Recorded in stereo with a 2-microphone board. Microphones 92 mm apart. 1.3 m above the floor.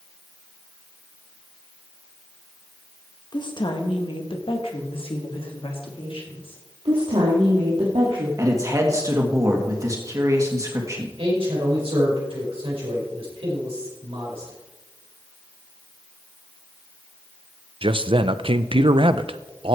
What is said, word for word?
This time he made the bedroom the scene of his investigations. This time he made the bedroom. At its head stood a board with this curious inscription. Each had only served to accentuate his pitiless modesty. Just then up came Peter Rabbit,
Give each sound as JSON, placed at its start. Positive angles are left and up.
{"t": 3.3, "sound": "a woman speaking", "side_deg": 55, "distance_m": 1.9}
{"t": 6.8, "sound": "a woman speaking", "side_deg": -90, "distance_m": 2.5}
{"t": 8.4, "sound": "a man speaking", "side_deg": -35, "distance_m": 2.5}
{"t": 11.2, "sound": "a man speaking", "side_deg": -85, "distance_m": 5.0}
{"t": 17.8, "sound": "a man speaking", "side_deg": -70, "distance_m": 0.6}